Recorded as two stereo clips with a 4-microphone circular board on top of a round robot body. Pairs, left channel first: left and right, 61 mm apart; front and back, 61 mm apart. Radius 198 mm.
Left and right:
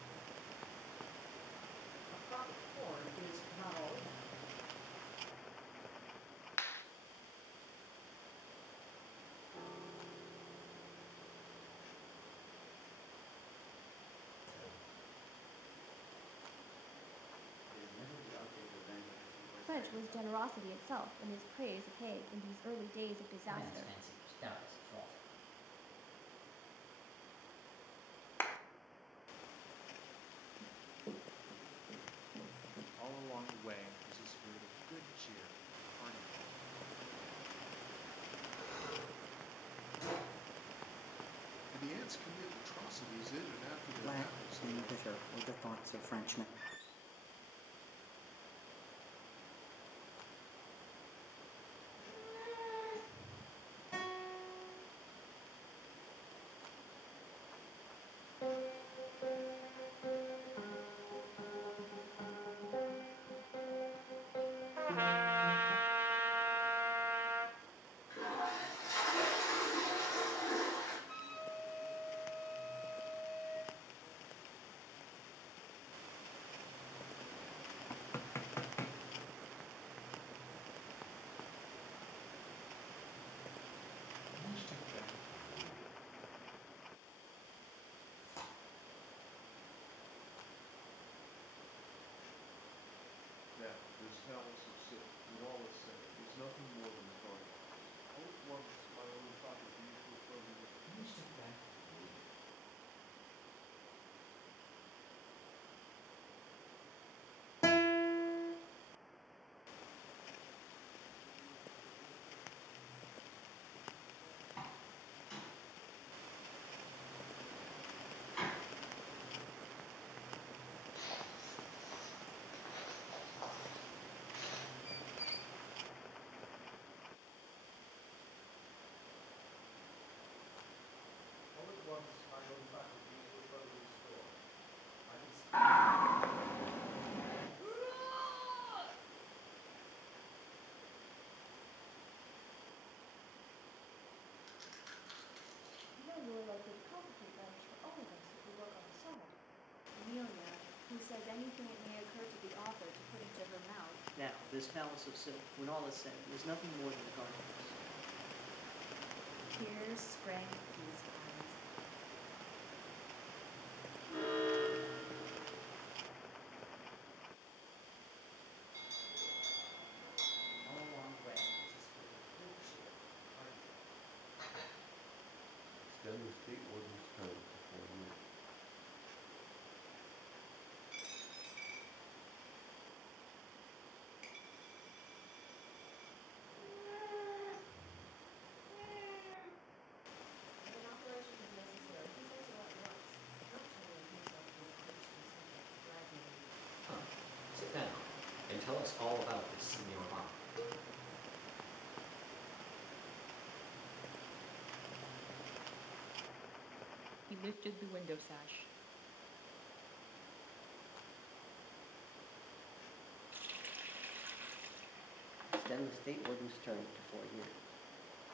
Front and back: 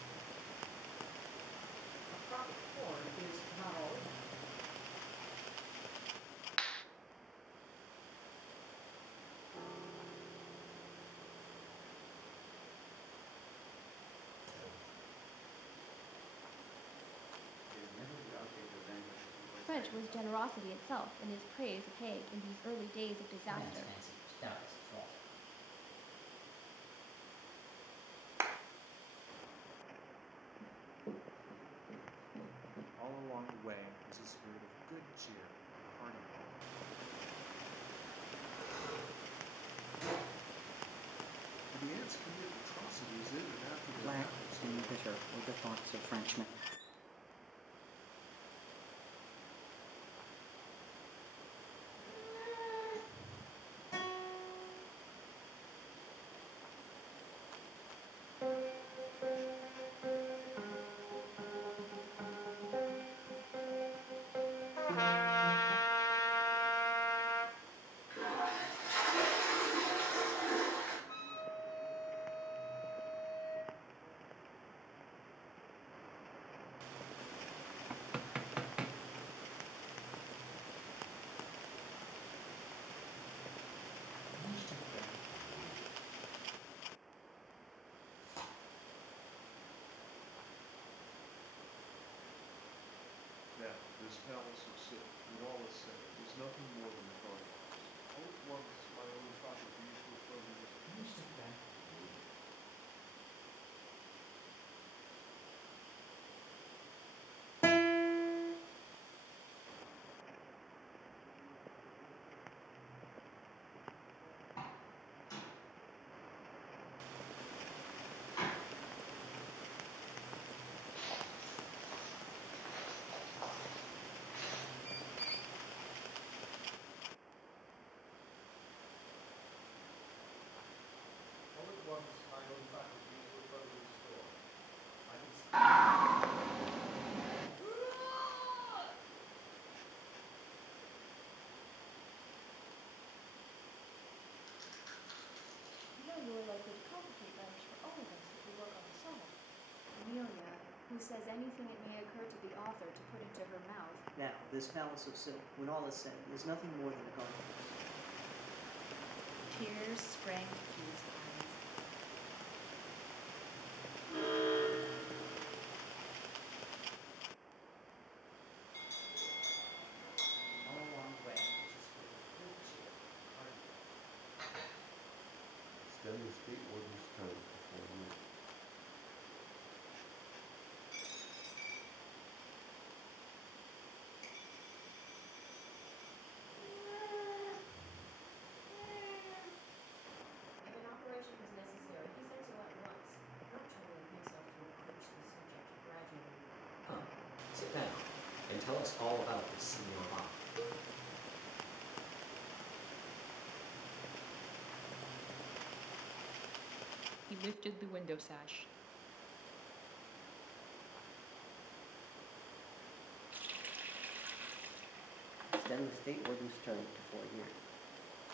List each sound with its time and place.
2.1 s a man speaking: 65° left, 5.5 m
6.6 s a clap: 65° left, 0.7 m
9.5 s a piano: 45° left, 3.5 m
14.5 s a clunk: 145° left, 0.6 m
17.7 s a man speaking: 85° left, 4.5 m
19.7 s a woman speaking: 65° right, 0.9 m
23.5 s a man speaking: 35° right, 4 m
28.4 s a clap: 140° left, 1.1 m
30.6 s running footsteps: straight ahead, 1.4 m; by 32.9 s 10° right, 2.5 m
33.0 s a man speaking: 160° left, 1.1 m
38.5 s breathing: 25° left, 5 m
40.0 s a gunshot: 80° left, 3 m
41.7 s a man speaking: straight ahead, 1.6 m
44.0 s a man speaking: 125° left, 0.9 m
46.5 s a squeak: straight behind, 1.3 m
51.9 s a cat meowing: 30° right, 2 m
53.9 s a guitar: 20° left, 5 m
58.4 s a piano: 115° left, 1.2 m
64.8 s a trumpet: 35° right, 0.8 m
68.1 s a toilet flushing: 60° left, 3 m
71.1 s a flute: 5° left, 1.9 m
77.9 s knocking: 110° left, 0.8 m
84.4 s a man speaking: 15° left, 2.5 m
88.2 s tearing paper: 45° left, 2.5 m
93.6 s a man speaking: 85° left, 1.3 m
98.1 s a man speaking: 65° right, 1.8 m
100.9 s a man speaking: 55° left, 3 m
107.6 s a guitar: 50° left, 1.1 m
114.6 s a door slam: 10° left, 4.5 m
121.0 s footsteps: 70° left, 0.8 m; by 124.7 s 60° left, 4.5 m
124.8 s a squeak: 55° left, 0.9 m
131.6 s a man speaking: 55° left, 3.5 m
135.5 s a scream: 100° left, 1.4 m
137.6 s a shout: 10° right, 2 m
144.5 s a crack: straight ahead, 1.9 m
146.0 s a woman speaking: 90° right, 1.2 m
150.0 s a woman speaking: 35° left, 1.5 m
154.2 s a man speaking: 165° right, 1.1 m
159.4 s a woman speaking: 105° right, 1.2 m
164.1 s an alarm: 35° left, 5.5 m
168.7 s a bell: 45° right, 1.1 m
170.6 s a man speaking: 55° left, 3 m
174.4 s dishes clattering: 90° left, 2 m
175.8 s a man speaking: 145° right, 1.2 m
180.9 s a dropped coin: 15° right, 1.8 m
186.4 s a cat meowing: 35° right, 1.9 m
190.6 s a woman speaking: 45° left, 4.5 m
196.9 s a man speaking: 25° right, 2.5 m
200.6 s a cowbell: 100° left, 0.7 m
207.3 s a woman speaking: 120° right, 0.8 m
213.3 s a running tap: 135° right, 0.8 m
215.5 s a man speaking: 30° left, 1.6 m